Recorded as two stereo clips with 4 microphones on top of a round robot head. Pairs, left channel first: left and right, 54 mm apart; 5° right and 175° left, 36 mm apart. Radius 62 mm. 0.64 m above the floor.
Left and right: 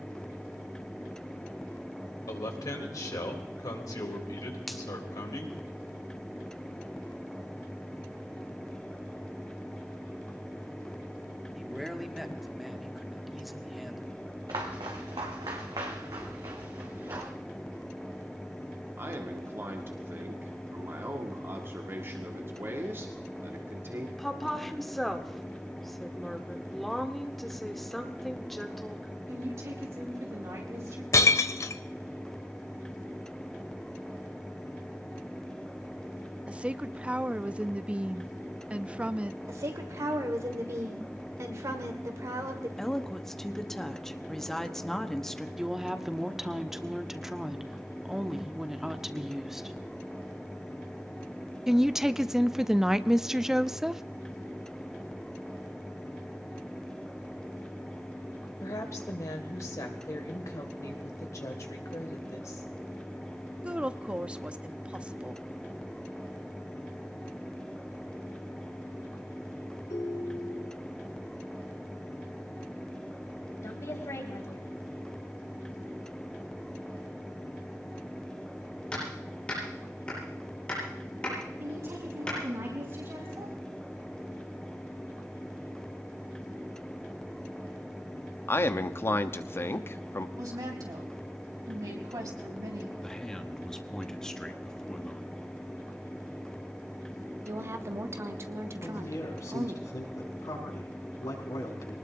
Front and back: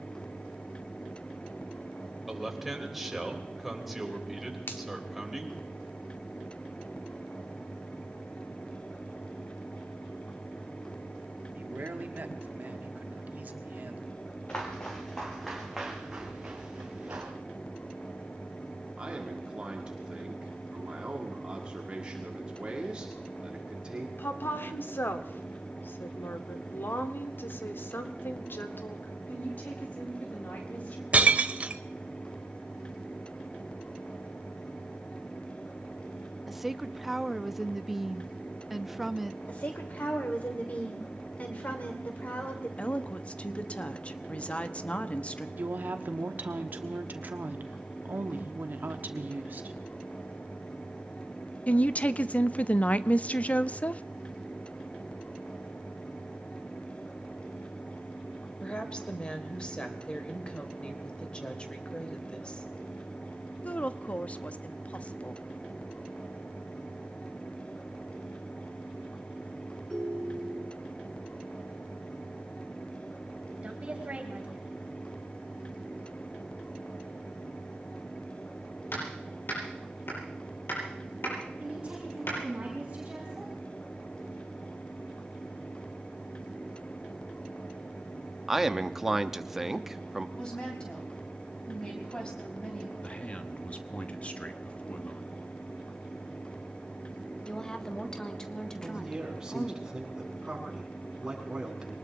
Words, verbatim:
A left-handed shell, conceal repeated, start pounding. He rarely met with a man he could not easily handle. I am inclined to think, from my own observation of its ways, that it contained... Papa himself, said Margaret, longing to say something gentle. Will you take us in for the night, Mister Bennet? A sacred power was in the beam, and from it... A sacred power was in the beam, and from it the prow of the... Eloquence to the touch resides not in strict... You will have the more time to learn to draw it, only when it ought to be used. Can you take us in for the night, Mister Joseph? Perhaps the man who sat there in company with the judge regretted this. School, of course, was impossible. Don't be afraid, my dear. Can you take us in for the night, Mister Joseph? I am inclined to think, from... was Mantel, who made quest through many... The hand was pointed straight before them. You will have the more time to learn to draw. Pierre seems to think that property, like royalty,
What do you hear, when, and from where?
2.3 s a man speaking: 90° left, 3.5 m
4.7 s a finger snap: straight ahead, 1.3 m
11.6 s a man speaking: straight behind, 2.0 m
14.5 s footsteps: 70° right, 3 m; by 17.3 s 130° right, 3.5 m
19.0 s a man speaking: 125° right, 1.8 m
24.2 s a woman speaking: 5° left, 1.5 m
29.3 s a woman speaking: 50° right, 3.5 m
31.1 s breaking glass: 125° left, 0.7 m
36.5 s a woman speaking: 115° right, 0.5 m
39.5 s a woman speaking: 55° right, 2 m
42.8 s a woman speaking: 15° left, 1.2 m
45.6 s a woman speaking: 170° right, 1.4 m
51.7 s a woman speaking: 10° right, 0.6 m
58.6 s a woman speaking: 55° left, 2.5 m
63.6 s a woman speaking: 30° right, 0.7 m
69.9 s a ringtone: 70° left, 4 m
73.6 s a woman speaking: 120° left, 5 m
78.9 s hammering: 20° left, 8 m
81.6 s a woman speaking: 120° right, 5 m
88.5 s a man speaking: 100° left, 1.1 m
90.4 s a woman speaking: 75° right, 4 m
93.0 s a man speaking: 20° left, 1.2 m
97.5 s a woman speaking: 75° right, 1.4 m
98.8 s a man speaking: 105° left, 5.5 m